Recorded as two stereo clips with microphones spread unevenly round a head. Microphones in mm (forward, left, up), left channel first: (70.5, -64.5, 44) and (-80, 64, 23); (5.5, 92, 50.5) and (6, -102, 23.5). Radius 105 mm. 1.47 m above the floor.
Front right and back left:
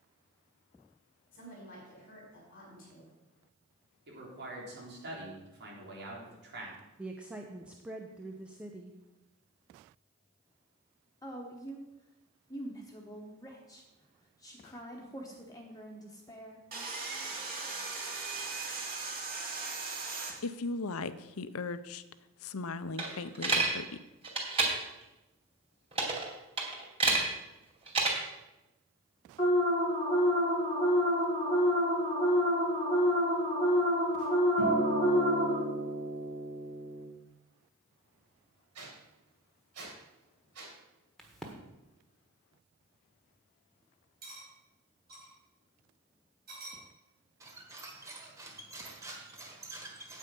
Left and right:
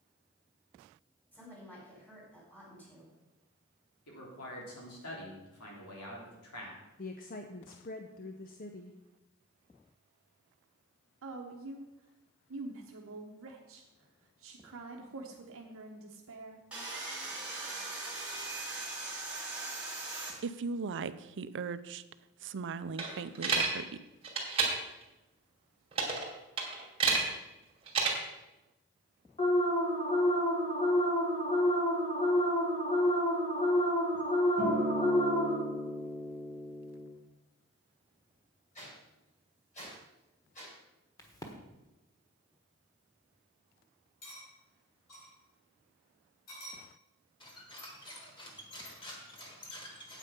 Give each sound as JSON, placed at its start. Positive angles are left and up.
{"t": 1.3, "sound": "a woman speaking", "azimuth_deg": 10, "distance_m": 5.0}
{"t": 4.1, "sound": "a man speaking", "azimuth_deg": 100, "distance_m": 3.5}
{"t": 7.0, "sound": "a woman speaking", "azimuth_deg": 50, "distance_m": 0.6}
{"t": 11.2, "sound": "a woman speaking", "azimuth_deg": -115, "distance_m": 1.0}
{"t": 16.7, "sound": "sawing", "azimuth_deg": -175, "distance_m": 2.5}
{"t": 20.4, "sound": "a woman speaking", "azimuth_deg": -60, "distance_m": 0.6}
{"t": 23.0, "sound": "a dropped coin", "azimuth_deg": -155, "distance_m": 2.5}
{"t": 29.4, "sound": "an alarm", "azimuth_deg": 25, "distance_m": 2.5}
{"t": 34.6, "sound": "a guitar", "azimuth_deg": 145, "distance_m": 4.0}
{"t": 38.8, "sound": "a whoosh", "azimuth_deg": 140, "distance_m": 3.5}
{"t": 41.2, "sound": "a crack", "azimuth_deg": 40, "distance_m": 1.3}
{"t": 44.2, "sound": "cutlery clinking", "azimuth_deg": 95, "distance_m": 4.5}
{"t": 47.4, "sound": "a squeak", "azimuth_deg": 65, "distance_m": 1.3}